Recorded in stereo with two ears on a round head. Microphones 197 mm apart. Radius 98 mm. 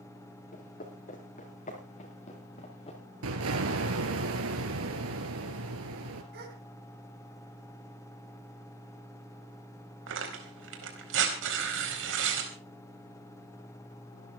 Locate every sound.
0.5 s footsteps: 40° left (ahead or behind), 6.5 m; by 3.0 s 25° left (ahead or behind), 5.5 m
3.2 s an explosion: 70° right (ahead or behind), 3 m
6.3 s a gasp: 50° right (ahead or behind), 3.5 m
10.1 s tearing paper: 60° right (ahead or behind), 4 m